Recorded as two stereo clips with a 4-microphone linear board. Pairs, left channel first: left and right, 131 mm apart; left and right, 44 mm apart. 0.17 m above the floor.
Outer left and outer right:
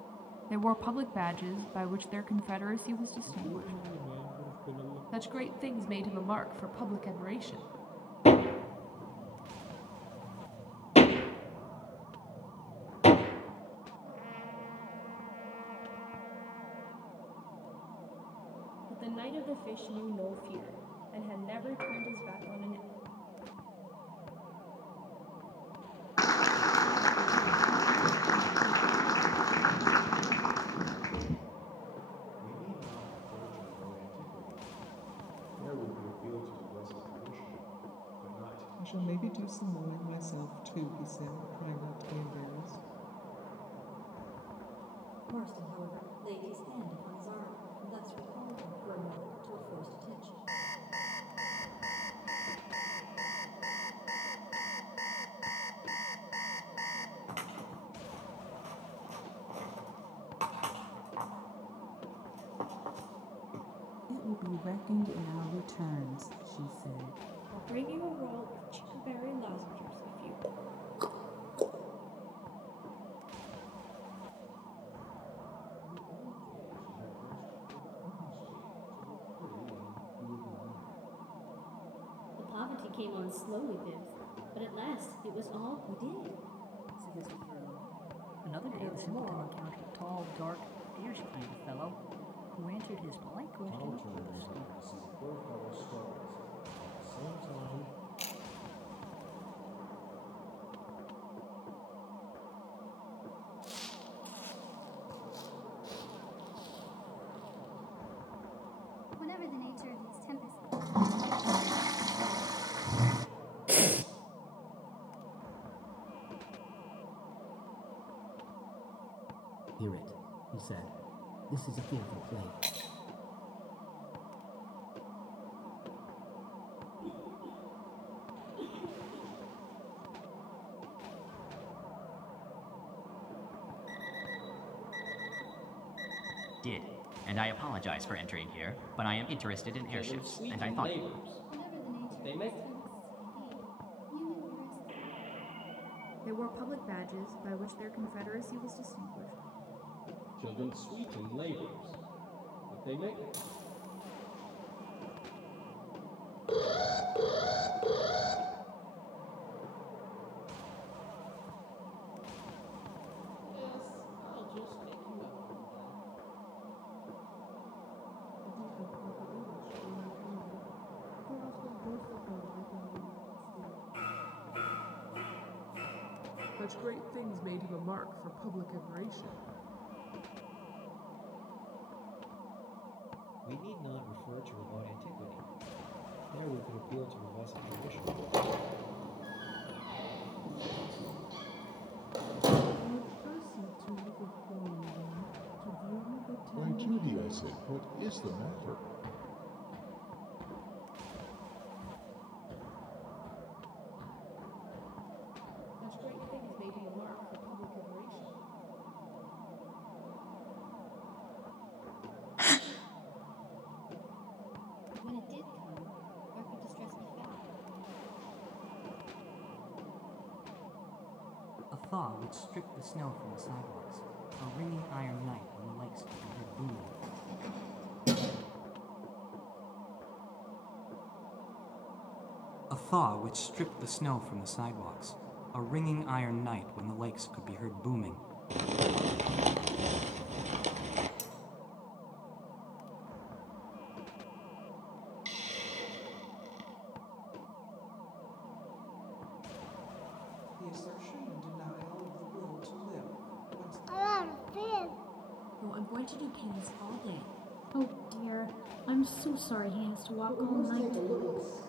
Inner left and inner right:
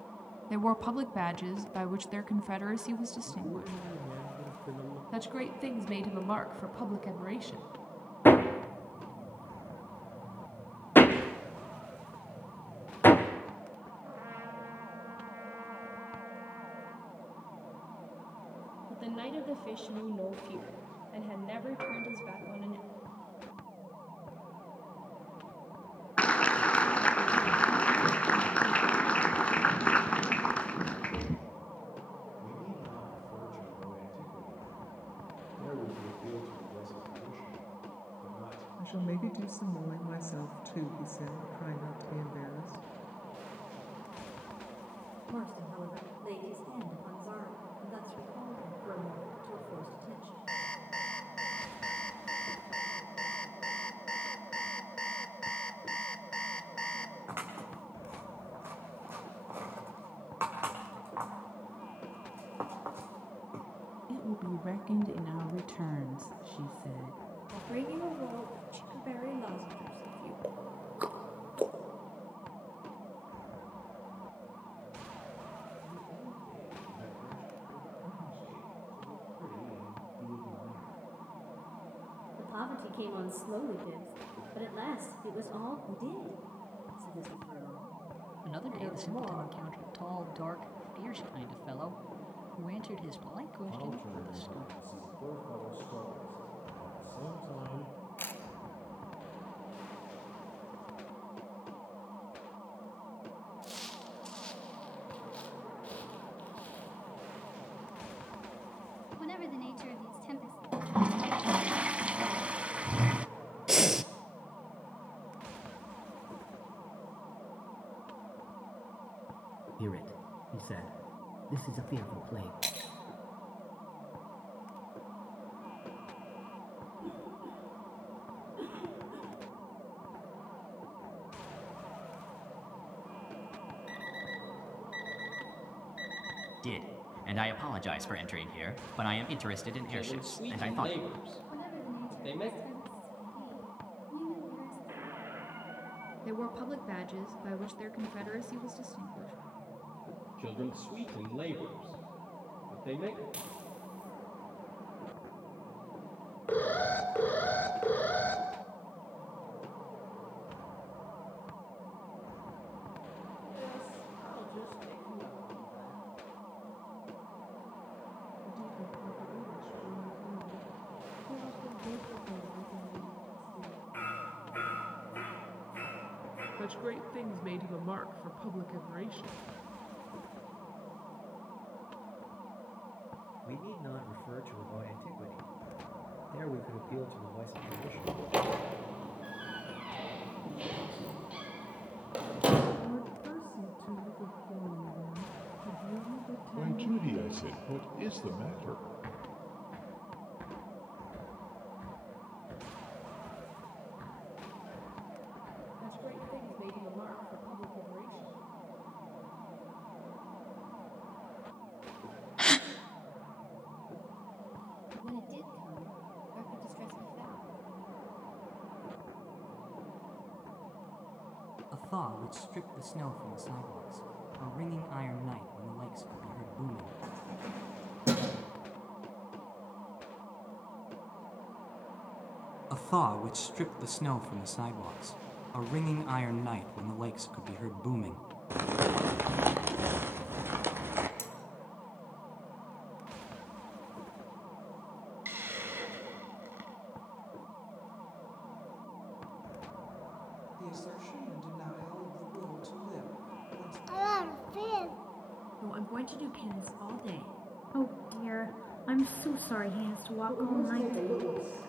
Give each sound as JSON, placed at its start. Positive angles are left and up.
{"t": 0.5, "sound": "a woman speaking", "side_deg": -10, "distance_m": 1.1}
{"t": 3.3, "sound": "a man speaking", "side_deg": -55, "distance_m": 1.9}
{"t": 5.1, "sound": "a woman speaking", "side_deg": 0, "distance_m": 1.7}
{"t": 8.2, "sound": "hammering", "side_deg": 55, "distance_m": 1.8}
{"t": 14.0, "sound": "a trumpet", "side_deg": -75, "distance_m": 3.0}
{"t": 18.9, "sound": "a woman speaking", "side_deg": -15, "distance_m": 4.0}
{"t": 21.8, "sound": "a piano", "side_deg": -5, "distance_m": 7.5}
{"t": 26.2, "sound": "a clap", "side_deg": 25, "distance_m": 2.0}
{"t": 32.4, "sound": "a man speaking", "side_deg": -5, "distance_m": 8.0}
{"t": 38.8, "sound": "a woman speaking", "side_deg": 65, "distance_m": 3.0}
{"t": 45.3, "sound": "a woman speaking", "side_deg": -45, "distance_m": 8.0}
{"t": 50.5, "sound": "an alarm clock", "side_deg": 20, "distance_m": 2.0}
{"t": 57.3, "sound": "scissors", "side_deg": -60, "distance_m": 4.5}
{"t": 64.1, "sound": "a woman speaking", "side_deg": -25, "distance_m": 1.6}
{"t": 67.5, "sound": "a woman speaking", "side_deg": -55, "distance_m": 3.5}
{"t": 70.4, "sound": "ticking", "side_deg": -35, "distance_m": 1.9}
{"t": 75.8, "sound": "a man speaking", "side_deg": -45, "distance_m": 9.0}
{"t": 82.4, "sound": "a woman speaking", "side_deg": -60, "distance_m": 5.0}
{"t": 85.9, "sound": "a woman speaking", "side_deg": -75, "distance_m": 8.5}
{"t": 88.4, "sound": "a man speaking", "side_deg": -15, "distance_m": 1.2}
{"t": 93.7, "sound": "a man speaking", "side_deg": 45, "distance_m": 6.0}
{"t": 98.2, "sound": "a camera shutter", "side_deg": 55, "distance_m": 2.0}
{"t": 103.6, "sound": "footsteps", "side_deg": -5, "distance_m": 1.8}
{"t": 109.2, "sound": "a woman speaking", "side_deg": 20, "distance_m": 1.8}
{"t": 110.7, "sound": "a toilet flushing", "side_deg": -30, "distance_m": 0.8}
{"t": 113.7, "sound": "breathing", "side_deg": -15, "distance_m": 1.0}
{"t": 119.8, "sound": "a man speaking", "side_deg": 35, "distance_m": 1.9}
{"t": 122.6, "sound": "breaking glass", "side_deg": -10, "distance_m": 4.5}
{"t": 127.0, "sound": "a cough", "side_deg": -50, "distance_m": 2.5}
{"t": 133.9, "sound": "an alarm clock", "side_deg": -25, "distance_m": 6.0}
{"t": 136.6, "sound": "a man speaking", "side_deg": 5, "distance_m": 1.7}
{"t": 139.9, "sound": "a man speaking", "side_deg": 10, "distance_m": 5.5}
{"t": 141.5, "sound": "a woman speaking", "side_deg": 65, "distance_m": 7.0}
{"t": 144.9, "sound": "a squeak", "side_deg": -65, "distance_m": 0.7}
{"t": 146.2, "sound": "a woman speaking", "side_deg": -20, "distance_m": 2.0}
{"t": 150.4, "sound": "a man speaking", "side_deg": -30, "distance_m": 3.5}
{"t": 153.3, "sound": "dishes clattering", "side_deg": -30, "distance_m": 3.5}
{"t": 156.5, "sound": "an alarm", "side_deg": 45, "distance_m": 3.5}
{"t": 163.5, "sound": "a woman speaking", "side_deg": 50, "distance_m": 7.0}
{"t": 168.4, "sound": "a woman speaking", "side_deg": -15, "distance_m": 3.0}
{"t": 173.9, "sound": "hammering", "side_deg": 40, "distance_m": 8.0}
{"t": 176.6, "sound": "a woman speaking", "side_deg": -25, "distance_m": 2.5}
{"t": 183.4, "sound": "a man speaking", "side_deg": 55, "distance_m": 3.0}
{"t": 187.6, "sound": "a door slam", "side_deg": -30, "distance_m": 4.5}
{"t": 192.7, "sound": "a woman speaking", "side_deg": 35, "distance_m": 2.0}
{"t": 196.6, "sound": "a man speaking", "side_deg": -35, "distance_m": 3.5}
{"t": 199.0, "sound": "footsteps", "side_deg": -40, "distance_m": 7.5}
{"t": 205.8, "sound": "a woman speaking", "side_deg": -75, "distance_m": 7.5}
{"t": 212.4, "sound": "a gasp", "side_deg": 20, "distance_m": 1.3}
{"t": 214.9, "sound": "a woman speaking", "side_deg": -55, "distance_m": 5.0}
{"t": 221.7, "sound": "a man speaking", "side_deg": -5, "distance_m": 1.6}
{"t": 227.0, "sound": "keys jangling", "side_deg": -75, "distance_m": 7.0}
{"t": 232.7, "sound": "a man speaking", "side_deg": 0, "distance_m": 1.6}
{"t": 238.5, "sound": "crumpling", "side_deg": -60, "distance_m": 1.5}
{"t": 241.2, "sound": "cutlery clinking", "side_deg": 65, "distance_m": 2.0}
{"t": 245.2, "sound": "a hiss", "side_deg": -60, "distance_m": 2.5}
{"t": 250.6, "sound": "a woman speaking", "side_deg": 5, "distance_m": 8.5}
{"t": 253.9, "sound": "a child speaking", "side_deg": 10, "distance_m": 1.2}
{"t": 255.6, "sound": "a woman speaking", "side_deg": -35, "distance_m": 2.5}
{"t": 257.7, "sound": "a woman speaking", "side_deg": 40, "distance_m": 1.9}
{"t": 260.3, "sound": "a woman speaking", "side_deg": -40, "distance_m": 7.0}